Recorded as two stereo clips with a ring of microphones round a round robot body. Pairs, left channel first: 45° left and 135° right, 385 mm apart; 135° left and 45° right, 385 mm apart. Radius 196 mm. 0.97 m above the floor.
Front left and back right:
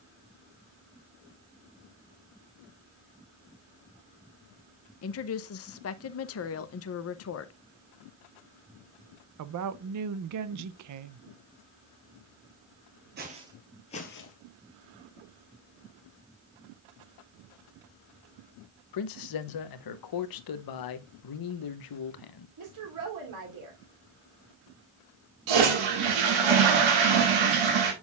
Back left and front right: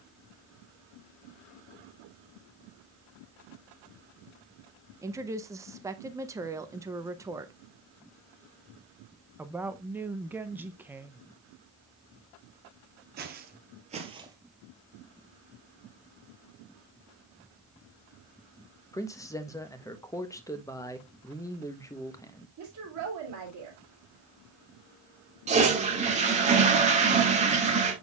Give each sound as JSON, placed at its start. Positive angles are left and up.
{"t": 5.0, "sound": "a woman speaking", "azimuth_deg": 30, "distance_m": 0.5}
{"t": 9.4, "sound": "a woman speaking", "azimuth_deg": -130, "distance_m": 0.5}
{"t": 13.2, "sound": "footsteps", "azimuth_deg": -90, "distance_m": 1.1}
{"t": 18.9, "sound": "a man speaking", "azimuth_deg": 55, "distance_m": 0.8}
{"t": 22.6, "sound": "a woman speaking", "azimuth_deg": -95, "distance_m": 3.0}
{"t": 25.5, "sound": "a toilet flushing", "azimuth_deg": -120, "distance_m": 1.9}